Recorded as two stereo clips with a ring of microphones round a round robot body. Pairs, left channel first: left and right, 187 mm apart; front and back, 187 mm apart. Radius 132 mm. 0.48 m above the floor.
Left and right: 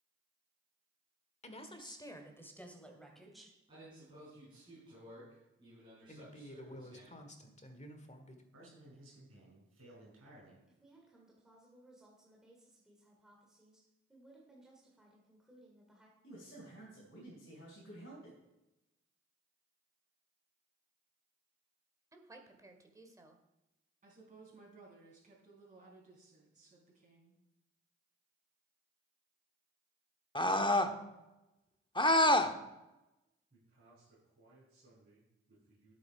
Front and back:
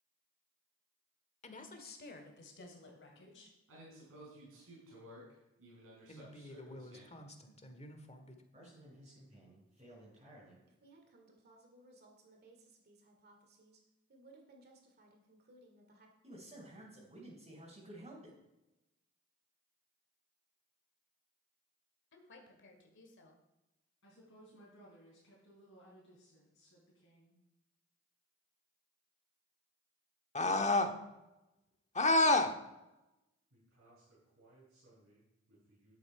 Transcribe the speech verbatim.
And as I stared at this desolate wreckage, I didn't suppose you'd stoop to work, even under It would such be the will is circumstances. constant and uniform because Carson and his companion failed entirely. If we had come to plausible results on the basis of these hypotheses, we would have been justified in concluding that the hy- He was so handsome, we didn't see how she could help it. I'm quite prepared to do so. I suppose my brother is kept a little at a distance, said the king. Ah! Ah! We passed a quiet Sunday with the youth.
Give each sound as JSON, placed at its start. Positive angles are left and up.
{"t": 1.4, "sound": "a woman speaking", "azimuth_deg": 45, "distance_m": 1.5}
{"t": 3.7, "sound": "a man speaking", "azimuth_deg": -165, "distance_m": 5.0}
{"t": 6.1, "sound": "a man speaking", "azimuth_deg": 45, "distance_m": 1.6}
{"t": 8.5, "sound": "a man speaking", "azimuth_deg": -115, "distance_m": 5.5}
{"t": 10.7, "sound": "a woman speaking", "azimuth_deg": -175, "distance_m": 1.9}
{"t": 16.2, "sound": "a man speaking", "azimuth_deg": 130, "distance_m": 3.5}
{"t": 22.1, "sound": "a woman speaking", "azimuth_deg": -20, "distance_m": 1.6}
{"t": 24.0, "sound": "a woman speaking", "azimuth_deg": -40, "distance_m": 3.5}
{"t": 30.4, "sound": "a scream", "azimuth_deg": 35, "distance_m": 1.0}
{"t": 33.5, "sound": "a man speaking", "azimuth_deg": -150, "distance_m": 6.0}